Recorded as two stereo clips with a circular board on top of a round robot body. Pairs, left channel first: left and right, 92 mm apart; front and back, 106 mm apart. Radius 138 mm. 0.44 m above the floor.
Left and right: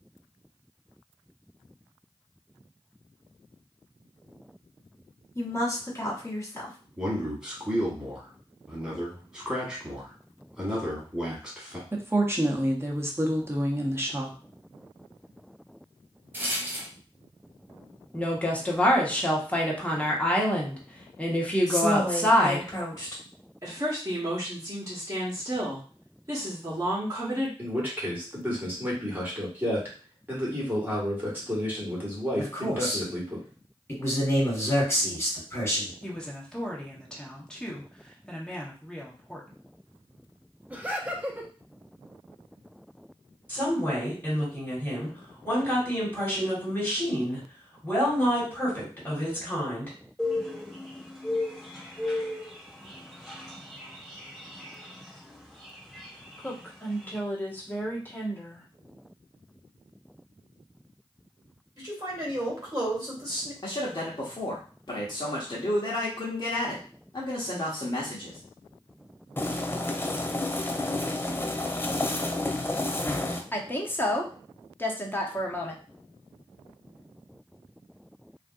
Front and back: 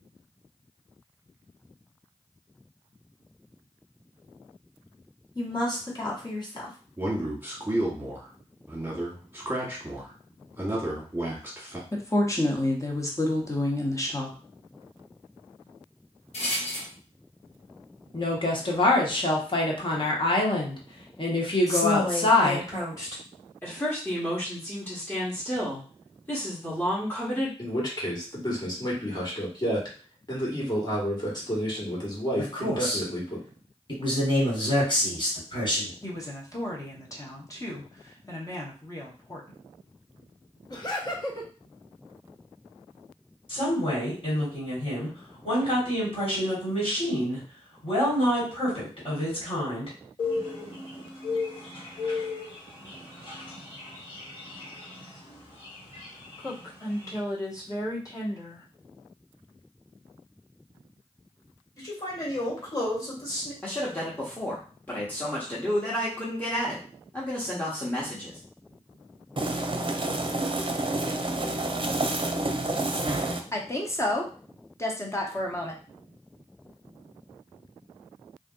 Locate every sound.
5.3 s a woman speaking: 35° left, 2.0 m
7.0 s a man speaking: 155° right, 1.4 m
11.9 s a woman speaking: 40° right, 1.0 m
16.3 s a rattle: 20° right, 1.0 m
18.1 s a woman speaking: 15° left, 1.2 m
21.7 s a woman speaking: 40° left, 1.7 m
23.6 s a woman speaking: 60° right, 1.3 m
27.6 s a man speaking: 25° right, 1.9 m
32.4 s a man speaking: 30° left, 2.5 m
36.0 s a woman speaking: 15° left, 1.3 m
40.7 s laughter: 25° right, 1.2 m
43.5 s a woman speaking: 25° left, 2 m
50.2 s a bird: straight ahead, 2 m
56.4 s a woman speaking: 35° left, 1.5 m
61.8 s a man speaking: 30° right, 2.0 m
63.6 s a man speaking: 70° left, 1.0 m
69.4 s boiling: 155° left, 0.6 m
73.5 s a woman speaking: 40° left, 1.0 m